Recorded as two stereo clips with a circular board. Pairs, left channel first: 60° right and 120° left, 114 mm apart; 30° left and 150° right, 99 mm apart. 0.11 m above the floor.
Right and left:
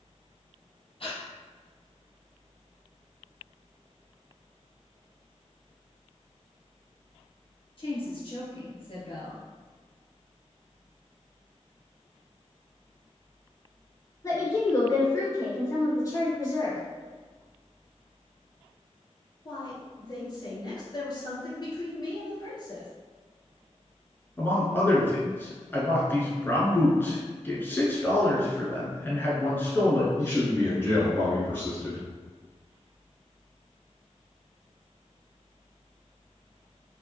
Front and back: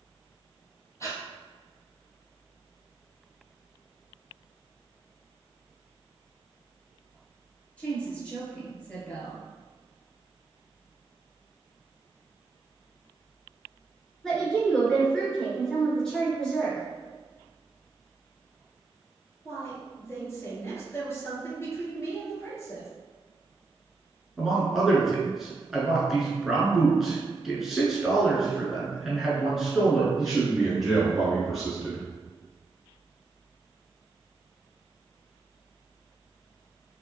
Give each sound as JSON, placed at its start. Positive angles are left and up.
{"t": 1.0, "sound": "breathing", "azimuth_deg": -30, "distance_m": 1.0}
{"t": 7.8, "sound": "a woman speaking", "azimuth_deg": -45, "distance_m": 2.0}
{"t": 14.2, "sound": "a woman speaking", "azimuth_deg": -50, "distance_m": 1.6}
{"t": 19.4, "sound": "a woman speaking", "azimuth_deg": -25, "distance_m": 1.6}
{"t": 24.4, "sound": "a man speaking", "azimuth_deg": -70, "distance_m": 1.1}
{"t": 30.2, "sound": "a man speaking", "azimuth_deg": -65, "distance_m": 1.2}